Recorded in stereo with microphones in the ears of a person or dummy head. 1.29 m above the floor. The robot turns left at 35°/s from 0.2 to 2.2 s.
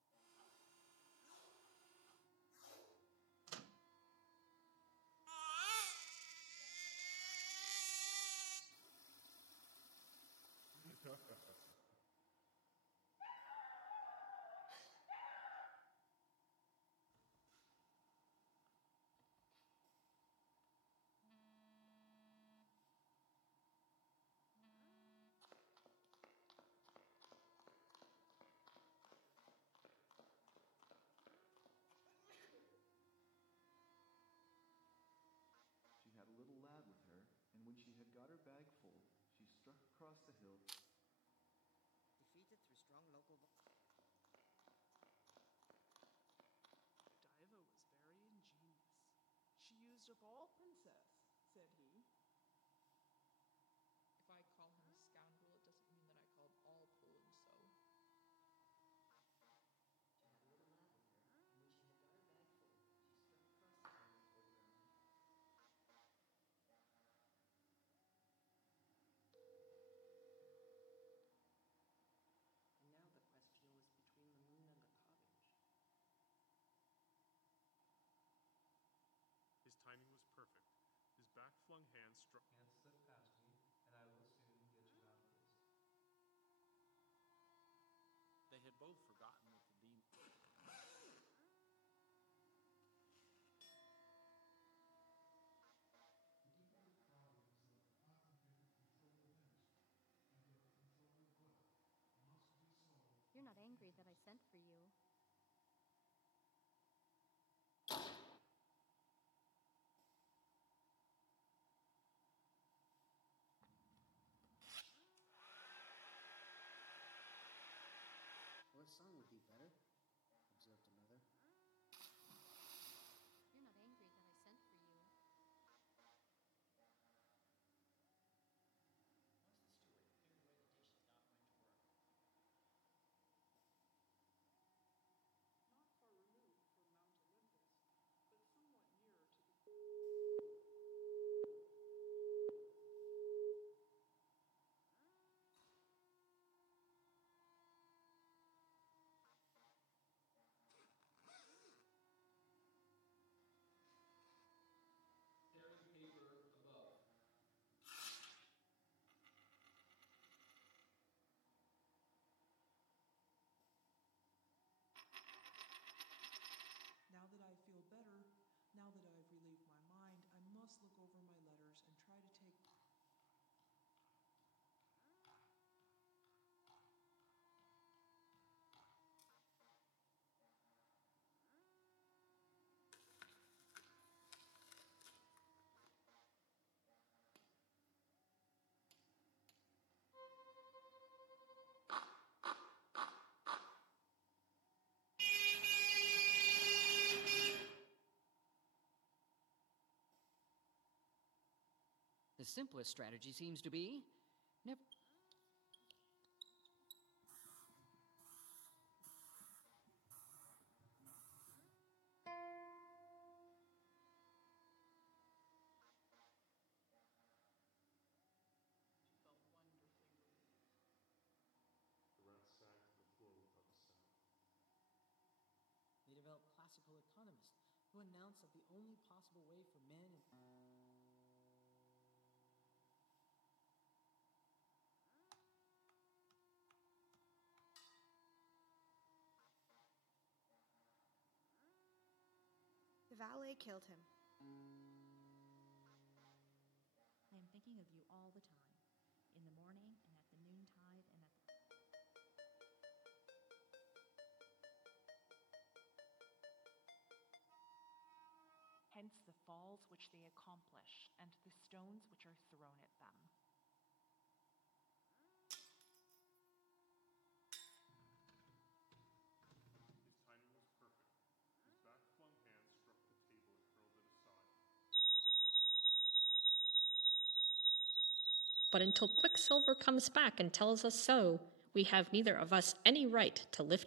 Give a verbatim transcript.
She had a little lad with her, and when she had got her bag full, she struck across the hill. Defeated through strong local... Diva was very ingenious. She used up all princess, said he. If I call him a scoundrel, it doesn't mean that I called all Poland so. She had a little lad with her, and when she had got her bag full, she struck across the hill toward ground. And now the question was between the moon and the cottage. His timing was perfect. His back-flung hand struck... Hand slipped past me, and I will soon get you out of this. They had both forgotten that the demon... You're not angry that I sent for you. What song would be better? Observed another. You're not angry that I sent for you. Once the steward cleared away the dishes, Dot went to work. Not far removed from Mount Olympus, but somewhat nearer to the... Tearing paper above. Now that I feel better, now that I've relieved my mind, I must look over my letters and try to take... The simplest strategy seems to be never... She felt wonderfully relieved. The rat sagged to the floor without a sound. They developed classical economists who announced that the only possible way for men and... The valet killed him. I am thinking of you all the time. In the morning, and at the noontide, and at the... Hence the falls which they accomplish, and the stones which are thrown at them. His timing was perfect. His back-flung hand struck the table and hurled it aside. But until Quicksilver comes back and tells us so, we have neither of us any right to lift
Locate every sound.
1.2 s tape being pulled: 65° left (ahead or behind), 8.5 m; by 2.9 s 80° left, 8.5 m
3.5 s a microwave: 80° right, 0.6 m
5.3 s a baby crying: 40° right (ahead or behind), 1.9 m
8.7 s a running tap: 20° left (ahead or behind), 2 m
10.7 s laughter: 50° right (ahead or behind), 0.7 m
13.2 s a dog barking: 40° left (ahead or behind), 3.5 m
14.7 s a gasp: 5° left (ahead or behind), 9.5 m
17.1 s a phone buzzing: 75° right (ahead or behind), 6.5 m
19.1 s a phone buzzing: 5° left (ahead or behind), 2.5 m
25.4 s running footsteps: 15° right (ahead or behind), 3 m; by 31.9 s 45° left (ahead or behind), 6.5 m
32.0 s a sneeze: 55° right (ahead or behind), 7 m
36.0 s a man speaking: 10° left (ahead or behind), 2 m
40.7 s a camera shutter: centre (ahead or behind), 0.7 m
42.2 s a man speaking: 55° left (ahead or behind), 1.0 m
43.6 s running footsteps: 30° right (ahead or behind), 5 m; by 47.1 s 35° right (ahead or behind), 3 m
47.2 s a woman speaking: centre (ahead or behind), 1.2 m
50.6 s a woman speaking: 30° right (ahead or behind), 1.0 m
54.2 s a woman speaking: 50° left (ahead or behind), 1.7 m
60.2 s a man speaking: centre (ahead or behind), 6 m
63.8 s a clap: 20° right (ahead or behind), 7.5 m
69.3 s a phone ringing: 5° right (ahead or behind), 4 m
72.8 s a woman speaking: 20° left (ahead or behind), 3.5 m
79.7 s a man speaking: 70° left (ahead or behind), 0.8 m
82.5 s a man speaking: 5° left (ahead or behind), 9 m
88.5 s a man speaking: 75° right (ahead or behind), 1.0 m
90.1 s a zipper: 50° left (ahead or behind), 2.5 m
93.6 s a clink: 50° left (ahead or behind), 3.5 m
96.4 s a man speaking: 40° left (ahead or behind), 9 m
103.3 s a woman speaking: 15° left (ahead or behind), 0.6 m
107.9 s a gunshot: 25° left (ahead or behind), 1.0 m
113.6 s a zipper: 20° right (ahead or behind), 1.4 m
114.9 s a hair dryer: 15° left (ahead or behind), 0.6 m
118.7 s a man speaking: 25° left (ahead or behind), 1.9 m
121.9 s a splash: 20° right (ahead or behind), 3 m
123.5 s a woman speaking: 85° right, 1.5 m
129.4 s a man speaking: 5° left (ahead or behind), 8 m
135.7 s a woman speaking: 10° left (ahead or behind), 4 m
139.7 s an alarm: 30° right (ahead or behind), 1.3 m
145.5 s a gunshot: 60° left (ahead or behind), 7 m
150.7 s a zipper: 55° left (ahead or behind), 1.2 m
155.5 s tearing paper: 85° left, 9 m
159.1 s a dropped coin: 30° right (ahead or behind), 3 m
164.9 s a dropped coin: 30° right (ahead or behind), 1.4 m
167.1 s a woman speaking: 75° right (ahead or behind), 2 m
172.6 s typing on a keyboard: 35° left (ahead or behind), 9 m
179.2 s a camera shutter: 70° left (ahead or behind), 3 m
182.9 s chewing: 70° left (ahead or behind), 2.5 m
187.3 s chopping: 30° right (ahead or behind), 2.5 m
190.1 s a violin: 20° left (ahead or behind), 2.5 m
191.9 s a clap: 30° right (ahead or behind), 2 m
195.2 s a car horn: 50° right (ahead or behind), 4 m
202.4 s a man speaking: 30° right (ahead or behind), 0.5 m
204.9 s a squeak: 30° right (ahead or behind), 2 m
207.2 s a scream: 70° right (ahead or behind), 1.7 m
212.3 s a guitar: 20° left (ahead or behind), 0.6 m
219.1 s a woman speaking: centre (ahead or behind), 5.5 m
222.2 s a man speaking: 25° left (ahead or behind), 3.5 m
226.1 s a man speaking: 30° left (ahead or behind), 1.4 m
230.3 s a guitar: 20° left (ahead or behind), 2.5 m
235.3 s typing on a keyboard: 75° right (ahead or behind), 0.9 m
237.8 s dishes clattering: 75° left (ahead or behind), 6.5 m
243.1 s a woman speaking: 20° right (ahead or behind), 1.0 m
244.4 s a guitar: 60° left (ahead or behind), 4 m
247.3 s a woman speaking: 80° right, 1.0 m
251.5 s a ringtone: 65° left (ahead or behind), 1.2 m
257.5 s a flute: 15° right (ahead or behind), 1.3 m
258.9 s a woman speaking: 5° left (ahead or behind), 1.1 m
265.5 s breaking glass: 75° right (ahead or behind), 2.5 m
267.9 s cutlery clinking: 80° right, 4 m
270.1 s a man speaking: 15° left (ahead or behind), 3 m
274.9 s a fire alarm: 5° left (ahead or behind), 3 m
278.7 s a woman speaking: 40° right (ahead or behind), 0.7 m